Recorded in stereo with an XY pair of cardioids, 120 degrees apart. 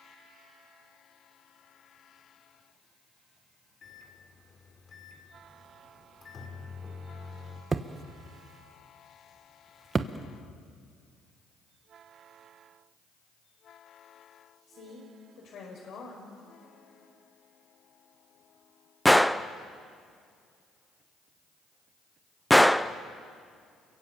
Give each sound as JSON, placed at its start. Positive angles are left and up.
{"t": 3.8, "sound": "a microwave", "azimuth_deg": 35, "distance_m": 3.0}
{"t": 7.7, "sound": "hammering", "azimuth_deg": -30, "distance_m": 1.2}
{"t": 14.7, "sound": "a woman speaking", "azimuth_deg": 60, "distance_m": 5.5}
{"t": 19.1, "sound": "a gunshot", "azimuth_deg": 0, "distance_m": 0.8}